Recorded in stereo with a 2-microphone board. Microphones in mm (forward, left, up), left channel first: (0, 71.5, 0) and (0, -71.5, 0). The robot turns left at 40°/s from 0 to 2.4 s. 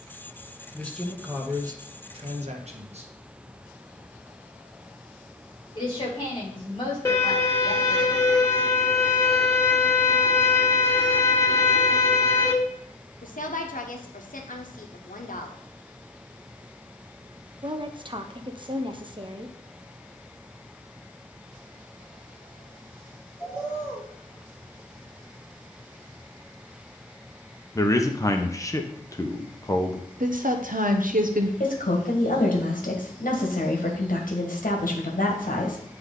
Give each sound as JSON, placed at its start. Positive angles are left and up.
{"t": 0.7, "sound": "a man speaking", "azimuth_deg": 15, "distance_m": 1.1}
{"t": 5.8, "sound": "a woman speaking", "side_deg": 35, "distance_m": 3.0}
{"t": 7.0, "sound": "a violin", "side_deg": 20, "distance_m": 1.5}
{"t": 13.2, "sound": "a woman speaking", "side_deg": 70, "distance_m": 1.1}
{"t": 17.6, "sound": "a woman speaking", "side_deg": -35, "distance_m": 0.8}
{"t": 23.4, "sound": "a bird", "side_deg": 15, "distance_m": 2.5}
{"t": 27.8, "sound": "a man speaking", "side_deg": 25, "distance_m": 0.8}
{"t": 30.2, "sound": "a woman speaking", "side_deg": -75, "distance_m": 0.9}
{"t": 31.6, "sound": "a woman speaking", "side_deg": 75, "distance_m": 1.6}